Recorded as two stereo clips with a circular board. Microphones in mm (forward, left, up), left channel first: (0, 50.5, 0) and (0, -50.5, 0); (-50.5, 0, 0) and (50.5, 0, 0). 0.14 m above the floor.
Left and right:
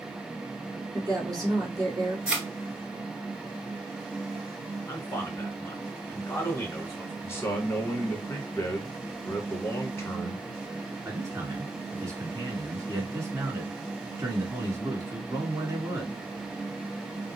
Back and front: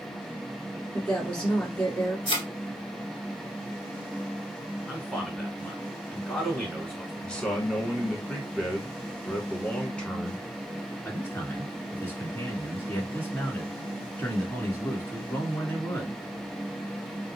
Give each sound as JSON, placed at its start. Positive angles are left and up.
{"t": 0.9, "sound": "a woman speaking", "azimuth_deg": -105, "distance_m": 1.9}
{"t": 2.3, "sound": "a thud", "azimuth_deg": -170, "distance_m": 1.2}
{"t": 4.9, "sound": "a man speaking", "azimuth_deg": 100, "distance_m": 1.6}
{"t": 7.2, "sound": "a man speaking", "azimuth_deg": 110, "distance_m": 1.1}
{"t": 11.1, "sound": "a man speaking", "azimuth_deg": -125, "distance_m": 1.3}